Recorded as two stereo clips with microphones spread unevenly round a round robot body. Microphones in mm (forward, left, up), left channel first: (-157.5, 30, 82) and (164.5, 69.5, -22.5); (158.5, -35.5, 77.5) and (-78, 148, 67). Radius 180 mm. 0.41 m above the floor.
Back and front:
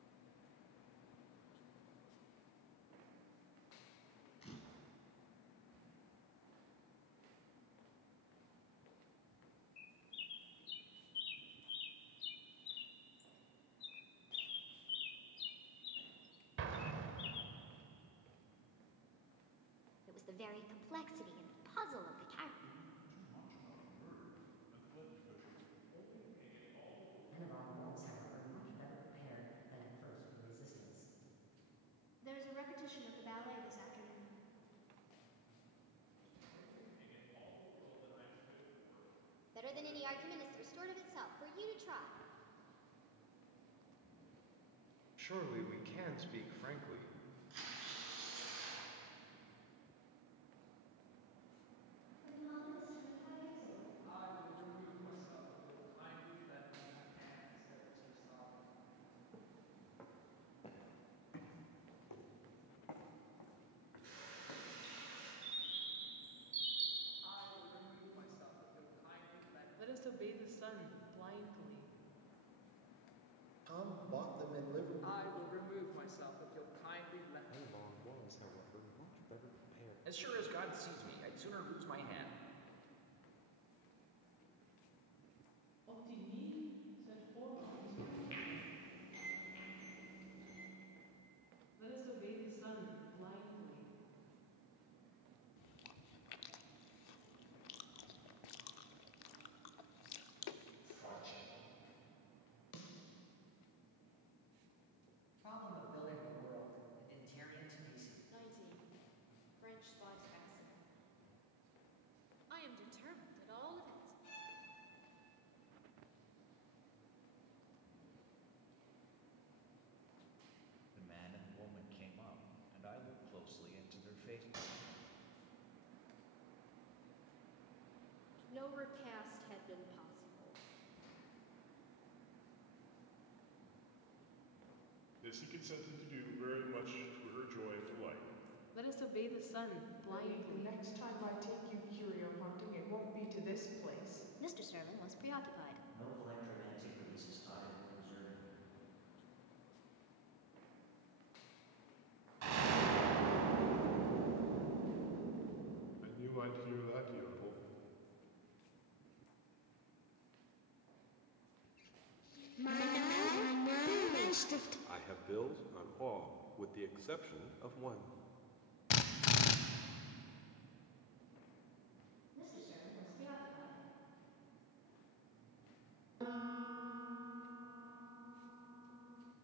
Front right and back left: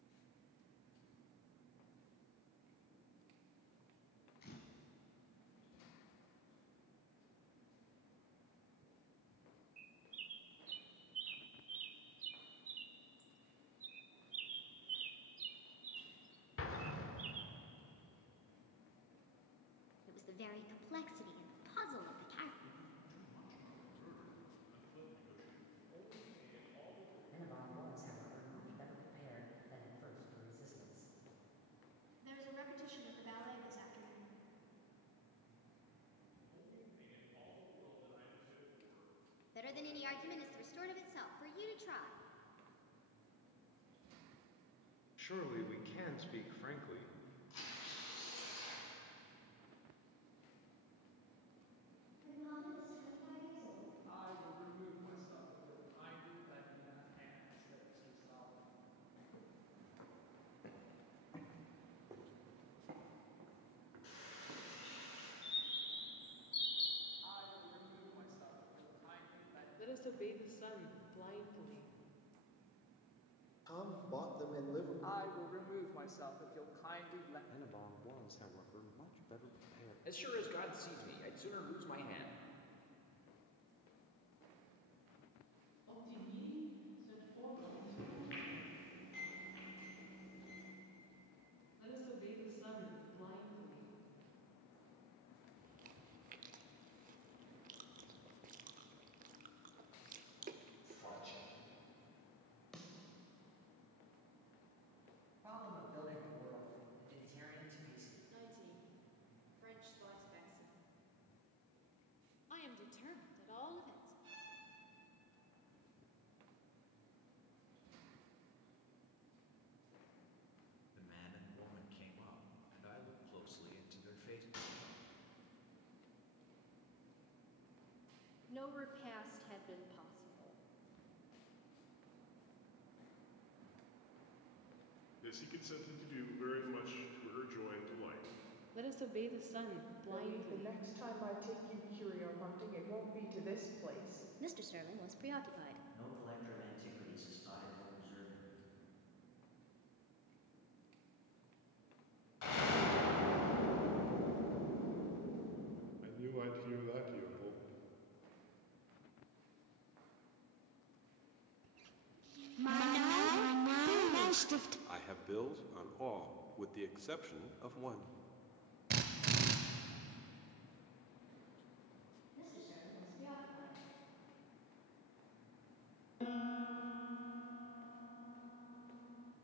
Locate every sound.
4.4 s a camera shutter: 100° right, 0.7 m
9.8 s a bird: 175° left, 0.5 m
16.6 s an explosion: 5° right, 1.2 m
20.1 s a woman speaking: 55° right, 0.9 m
22.6 s a man speaking: 80° right, 1.8 m
25.7 s a man speaking: 120° right, 2 m
27.3 s a man speaking: 120° right, 2.5 m
32.2 s a woman speaking: 105° left, 3.5 m
36.3 s a man speaking: 155° right, 5.5 m
39.5 s a woman speaking: 20° right, 1.0 m
45.2 s a man speaking: straight ahead, 1.4 m
47.5 s tearing paper: 40° right, 4.5 m
52.2 s a woman speaking: 125° right, 6 m
54.0 s a woman speaking: 110° right, 6.5 m
59.3 s footsteps: 80° right, 2.5 m; by 64.7 s 175° right, 3 m
64.0 s a running tap: 55° right, 4.5 m
65.4 s a bird: 5° right, 1.7 m
67.2 s a woman speaking: 140° left, 3.5 m
69.8 s a woman speaking: 20° left, 1.6 m
73.7 s a man speaking: 40° left, 1.9 m
75.0 s a woman speaking: 110° right, 1.0 m
77.5 s a man speaking: 85° right, 0.9 m
80.0 s a man speaking: 20° left, 1.6 m
85.9 s a woman speaking: 80° right, 6 m
87.6 s a microwave: 100° right, 5.5 m
91.8 s a woman speaking: 85° right, 4 m
95.6 s chewing: 160° right, 0.5 m
100.8 s a man speaking: 110° right, 6.5 m
102.7 s a snare drum: 125° right, 1.4 m
105.4 s a man speaking: 135° right, 4 m
108.3 s a woman speaking: 170° right, 1.5 m
112.5 s a woman speaking: 20° left, 1.1 m
114.2 s a violin: 140° right, 4.5 m
121.0 s a man speaking: 75° right, 1.4 m
124.5 s a gunshot: 55° right, 1.7 m
128.5 s a woman speaking: 50° left, 1.1 m
135.2 s a man speaking: 30° right, 1.5 m
138.8 s a woman speaking: 175° left, 0.9 m
140.1 s a woman speaking: 135° right, 1.9 m
144.4 s a woman speaking: 165° left, 0.8 m
145.9 s a man speaking: 90° right, 6 m
152.4 s an explosion: 25° right, 1.8 m
156.0 s a man speaking: 170° left, 1.4 m
161.6 s a cupboard door: 115° left, 0.5 m
164.9 s a man speaking: 55° left, 0.9 m
168.9 s a drill: 160° right, 0.7 m
172.3 s a woman speaking: 35° right, 4 m
176.2 s a piano: 10° left, 0.8 m